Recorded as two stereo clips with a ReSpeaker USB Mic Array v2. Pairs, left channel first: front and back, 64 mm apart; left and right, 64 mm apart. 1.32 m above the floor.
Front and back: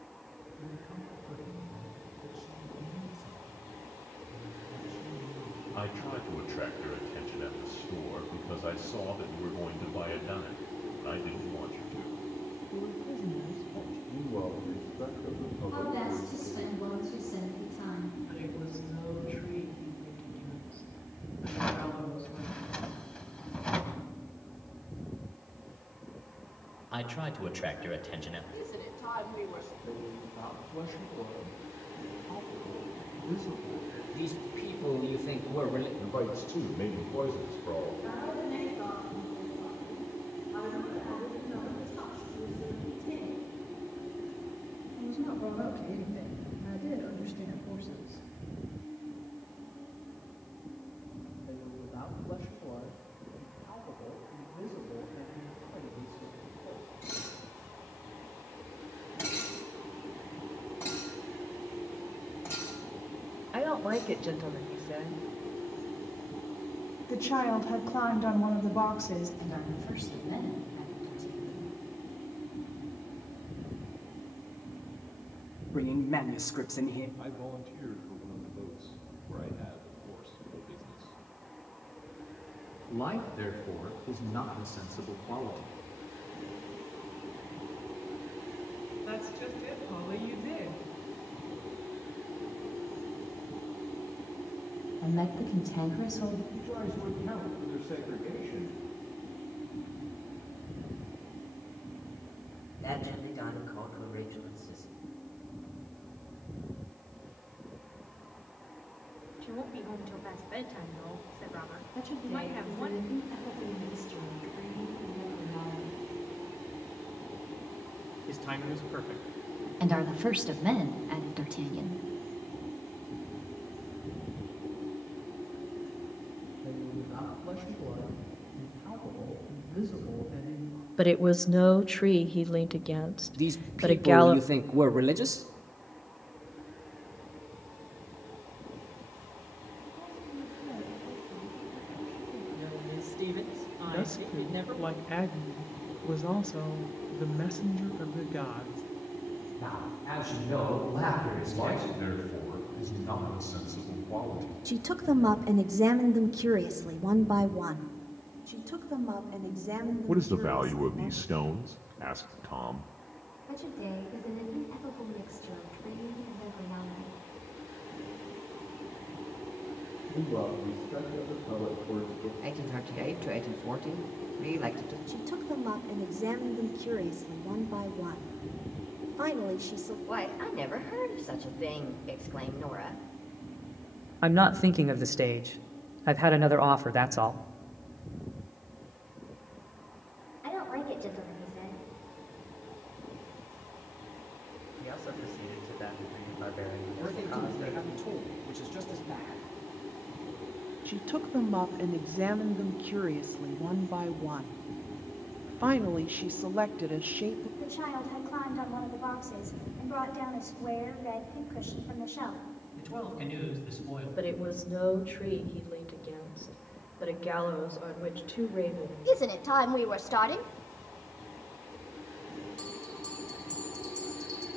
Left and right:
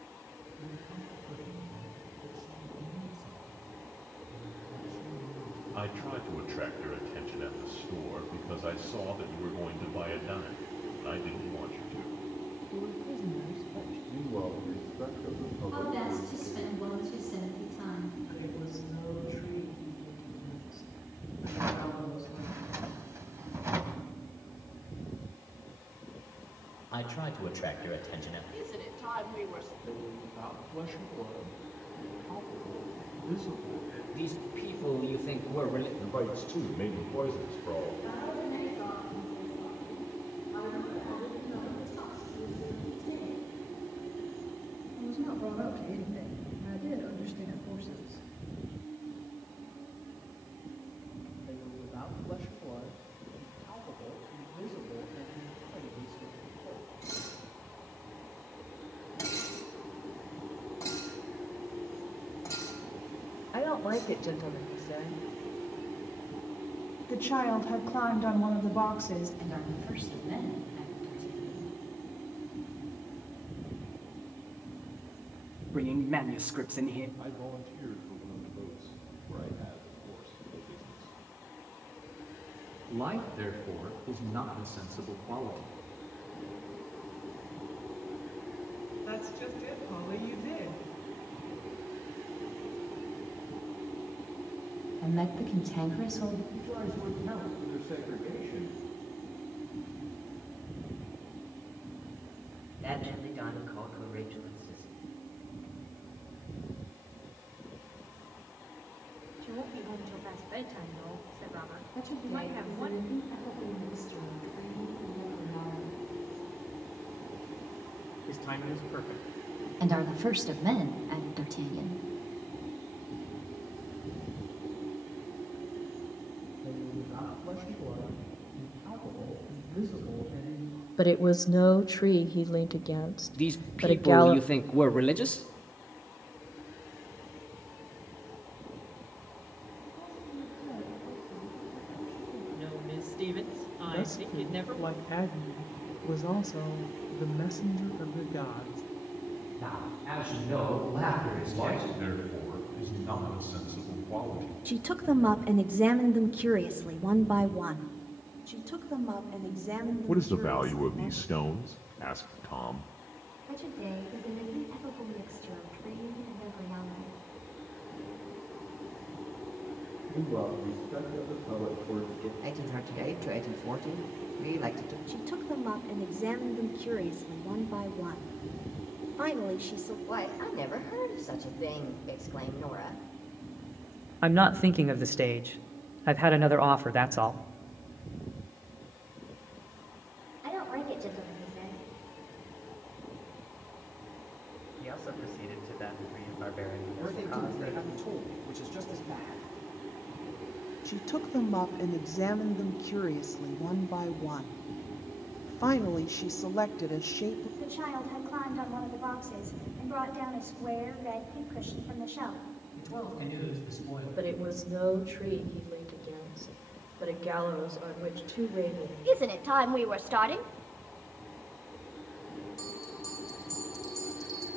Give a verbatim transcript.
I tried to attract your attention at the store because I saw that you were going to buy a dime, and I didn't want you to. We're prisoners, but Meanwhile, the respect of the How public best to is spend gained. one's vicinity time. It was no treat eating peanuts. I got all those ones. I tried to attract your attention at Isn't it time we were... They were without flesh and blood, palpable, visible. These people you think were rela- And bites too, maybe poisonous for all we know. Now the next doctrine says something. I remember having a nut with sauce with silky tail. I was not brought up to anything, and I did understand horses. They were without flesh and blood, impalpable, invisible, and incredibly self-controlled. I don't like it, gentlemen, he said. The child had climbed on one of the boxes, and I'm the first of many, added Titania. Bringing manuscripts in here. I volunteered for one of the boats, for I have, of course, no business. Life, therefore, is not a sensible quality. That's just it, Polly, you did. I met the cantankerous old... He tries to account for their segregation. Dad gently got and called for Rachel and Sissy. She won't be home till past bedtime, though, said Robert. Such a day might have was one... an ineffable mixture of dreams and then reality. His timing was perfect. And are the first of men, added D'Artagnan. They were without flesh and blood, impalpable, invisible, and in... But it was no tree he leaned against. These people but a gallo- you think were religious? No, Miss Stevens, I Thus think it never... like Agnew, was also the messenger of the gods. Now, as you know, laughter is life, therefore, is not a sensible quality. She took them up and examined them curiously, one by one. She took them up and examined them. What is the value of these stones? Asked Tom. Such a day is an ineffable mixture of dream and of reality. Meanwhile, the respect of the public towards eighteen thirty-eight to eighteen fourteen, re-elected to... She took them up and examined them curiously, one by one. Finally, she saw... Why, I never heard of such a thing, exclaimed Nora. I'm not thinking of the stage. I've had another offer, that's all. I don't like it, gentlemen, he said. He also proceeded to that degree of barbarity as the cause they haven't told me, which is just as bad. She took them up and examined them curiously, one by one. Finally, she selected a shape of... The child had climbed on one of the boxes and brought down a square red pincushion from the shelf. The twelve canoes despoiled. But it was no tree he leaned against, but a gallows on which two ravens... Isn't it time we were starting?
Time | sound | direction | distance
0.6 | a man speaking | 90° right | 8 m
5.7 | a man speaking | 35° right | 1.8 m
12.7 | a woman speaking | 15° right | 1.0 m
14.1 | a man speaking | 15° right | 2.5 m
15.7 | a woman speaking | 5° right | 9.5 m
18.3 | a woman speaking | 65° left | 10 m
21.4 | a drawer | 70° right | 1.8 m
26.9 | a man speaking | 90° left | 2.5 m
28.5 | a woman speaking | 10° right | 3.5 m
29.8 | a man speaking | 10° right | 4 m
34.1 | a man speaking | 35° left | 4.5 m
36.0 | a man speaking | 30° left | 2 m
38.0 | a woman speaking | 55° left | 9.5 m
45.0 | a woman speaking | 45° right | 9.5 m
51.5 | a man speaking | straight ahead | 2.5 m
57.0 | dishes clattering | 55° left | 5 m
63.5 | a woman speaking | 110° left | 1.5 m
67.1 | a woman speaking | 40° left | 1.9 m
69.4 | a woman speaking | 20° right | 9 m
75.7 | a man speaking | 25° right | 1.0 m
77.2 | a man speaking | 80° right | 7 m
82.9 | a man speaking | 40° right | 2.5 m
89.0 | a woman speaking | 35° left | 3.5 m
95.0 | a woman speaking | 5° left | 4 m
96.5 | a man speaking | 50° right | 4 m
102.8 | a man speaking | 25° right | 7 m
109.4 | a woman speaking | 70° right | 2.5 m
112.0 | a woman speaking | 50° left | 8 m
118.3 | a man speaking | 90° left | 1.3 m
119.8 | a woman speaking | 105° right | 1.3 m
126.6 | a man speaking | 85° right | 7.5 m
131.0 | a woman speaking | 85° left | 0.5 m
133.4 | a man speaking | 155° left | 0.8 m
139.8 | a woman speaking | 55° left | 4 m
142.5 | a woman speaking | 155° right | 2.5 m
143.9 | a woman speaking | 75° left | 0.9 m
149.6 | a man speaking | 20° right | 9 m
151.5 | a man speaking | 35° right | 6.5 m
154.7 | a woman speaking | 150° right | 1.1 m
158.5 | a woman speaking | 135° right | 3 m
160.1 | a man speaking | 135° left | 0.5 m
163.5 | a woman speaking | 40° right | 5.5 m
170.1 | a man speaking | 25° right | 3.5 m
172.4 | a man speaking | 115° right | 2 m
175.1 | a woman speaking | 150° right | 1.5 m
180.1 | a woman speaking | 70° left | 2 m
184.2 | a man speaking | 145° right | 0.6 m
190.4 | a woman speaking | 55° right | 9 m
194.8 | a man speaking | 20° left | 2.5 m
197.0 | a man speaking | 80° right | 3.5 m
200.8 | a woman speaking | 120° left | 0.6 m
207.6 | a woman speaking | 40° right | 4 m
212.8 | a man speaking | 65° left | 9 m
214.2 | a woman speaking | 60° right | 2.0 m
219.1 | a woman speaking | 30° right | 0.8 m
222.6 | a bell | 70° left | 4.5 m